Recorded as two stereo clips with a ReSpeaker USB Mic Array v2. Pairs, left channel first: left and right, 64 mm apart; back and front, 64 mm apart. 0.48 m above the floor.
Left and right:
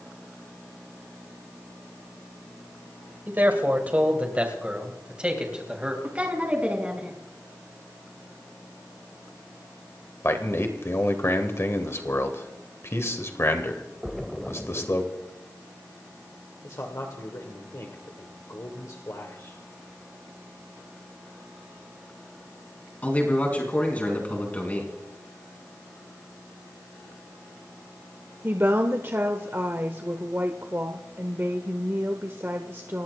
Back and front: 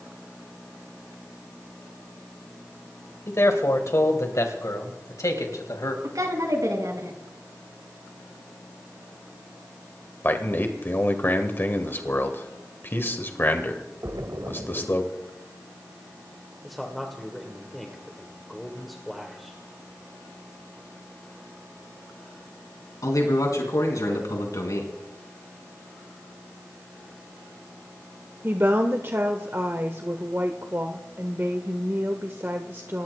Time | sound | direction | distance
3.3 | a man speaking | 145° right | 2.5 m
6.0 | a woman speaking | 20° right | 4.5 m
10.2 | a man speaking | 130° left | 2 m
14.0 | a splash | 5° left | 1.3 m
16.6 | a man speaking | 90° left | 2 m
23.0 | a man speaking | 155° left | 4.5 m
28.4 | a woman speaking | 45° right | 1.2 m